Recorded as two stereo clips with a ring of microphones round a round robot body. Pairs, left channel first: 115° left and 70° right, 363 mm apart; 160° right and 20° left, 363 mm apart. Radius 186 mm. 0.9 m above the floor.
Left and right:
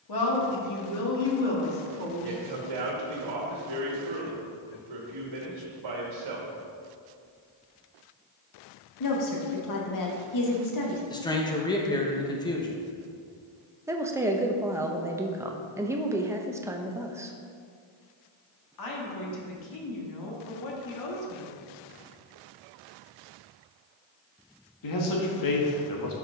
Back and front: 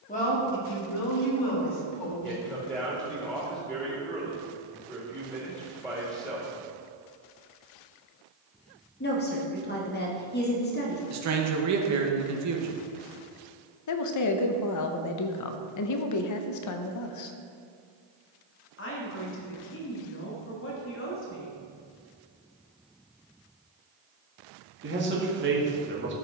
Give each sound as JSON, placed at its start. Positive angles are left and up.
{"t": 0.1, "sound": "a woman speaking", "azimuth_deg": 130, "distance_m": 2.5}
{"t": 2.2, "sound": "a man speaking", "azimuth_deg": -55, "distance_m": 2.0}
{"t": 9.0, "sound": "a woman speaking", "azimuth_deg": 140, "distance_m": 1.6}
{"t": 11.1, "sound": "a man speaking", "azimuth_deg": 35, "distance_m": 1.2}
{"t": 13.9, "sound": "a woman speaking", "azimuth_deg": -150, "distance_m": 0.7}
{"t": 18.8, "sound": "a woman speaking", "azimuth_deg": 145, "distance_m": 1.9}
{"t": 24.8, "sound": "a man speaking", "azimuth_deg": 80, "distance_m": 1.9}